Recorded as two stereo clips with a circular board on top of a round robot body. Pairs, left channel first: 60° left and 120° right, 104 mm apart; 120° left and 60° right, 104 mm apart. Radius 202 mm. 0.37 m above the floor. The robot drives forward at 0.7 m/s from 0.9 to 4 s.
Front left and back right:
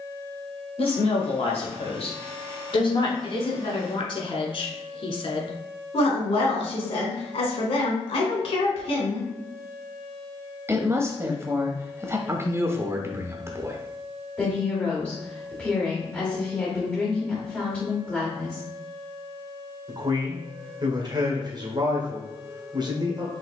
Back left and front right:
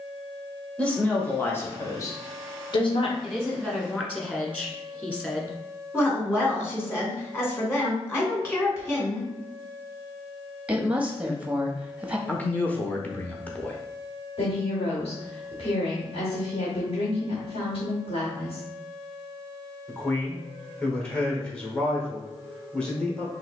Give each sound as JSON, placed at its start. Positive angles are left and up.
{"t": 0.8, "sound": "a woman speaking", "azimuth_deg": 40, "distance_m": 2.0}
{"t": 3.2, "sound": "a woman speaking", "azimuth_deg": 30, "distance_m": 2.0}
{"t": 5.9, "sound": "a woman speaking", "azimuth_deg": 55, "distance_m": 2.0}
{"t": 10.7, "sound": "a woman speaking", "azimuth_deg": -120, "distance_m": 1.0}
{"t": 12.3, "sound": "a man speaking", "azimuth_deg": -170, "distance_m": 0.9}
{"t": 14.4, "sound": "a woman speaking", "azimuth_deg": 140, "distance_m": 2.0}
{"t": 19.9, "sound": "a man speaking", "azimuth_deg": -160, "distance_m": 2.0}